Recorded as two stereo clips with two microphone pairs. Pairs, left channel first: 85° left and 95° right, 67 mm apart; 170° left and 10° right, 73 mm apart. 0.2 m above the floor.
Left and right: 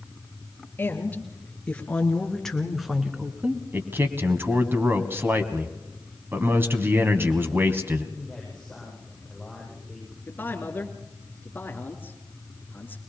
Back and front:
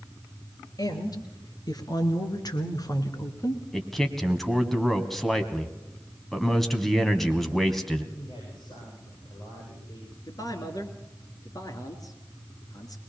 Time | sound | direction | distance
0.8 | a woman speaking | 145° left | 3.5 m
3.7 | a man speaking | 110° right | 1.7 m
8.1 | a man speaking | 175° left | 9.5 m
10.3 | a man speaking | 145° left | 3 m